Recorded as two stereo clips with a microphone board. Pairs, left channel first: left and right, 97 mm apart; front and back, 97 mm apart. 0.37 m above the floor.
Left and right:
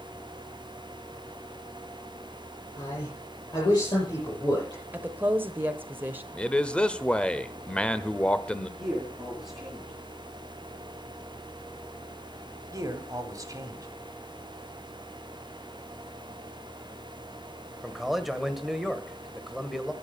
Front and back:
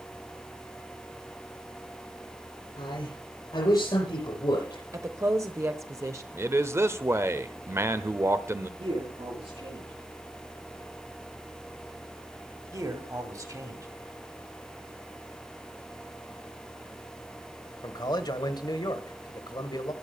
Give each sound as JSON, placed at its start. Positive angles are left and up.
{"t": 2.8, "sound": "a man speaking", "azimuth_deg": 45, "distance_m": 8.5}
{"t": 4.9, "sound": "a woman speaking", "azimuth_deg": -145, "distance_m": 1.1}
{"t": 6.3, "sound": "a man speaking", "azimuth_deg": 160, "distance_m": 0.9}
{"t": 8.8, "sound": "a man speaking", "azimuth_deg": -175, "distance_m": 8.0}
{"t": 12.7, "sound": "a man speaking", "azimuth_deg": -135, "distance_m": 2.0}
{"t": 17.8, "sound": "a man speaking", "azimuth_deg": 0, "distance_m": 1.5}